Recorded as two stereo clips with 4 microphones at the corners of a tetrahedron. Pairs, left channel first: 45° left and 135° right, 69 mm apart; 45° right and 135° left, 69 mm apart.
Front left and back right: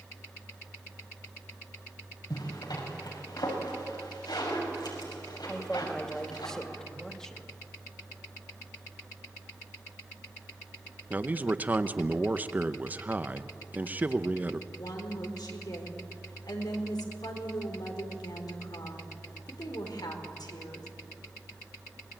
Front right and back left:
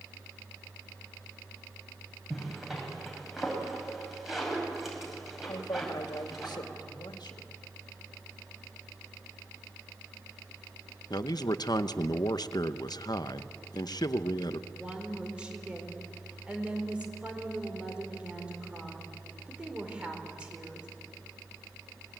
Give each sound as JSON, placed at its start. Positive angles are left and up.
{"t": 2.3, "sound": "a zipper", "azimuth_deg": 50, "distance_m": 6.0}
{"t": 5.5, "sound": "a man speaking", "azimuth_deg": -35, "distance_m": 2.5}
{"t": 11.1, "sound": "a man speaking", "azimuth_deg": -70, "distance_m": 0.9}
{"t": 14.7, "sound": "a woman speaking", "azimuth_deg": 60, "distance_m": 4.5}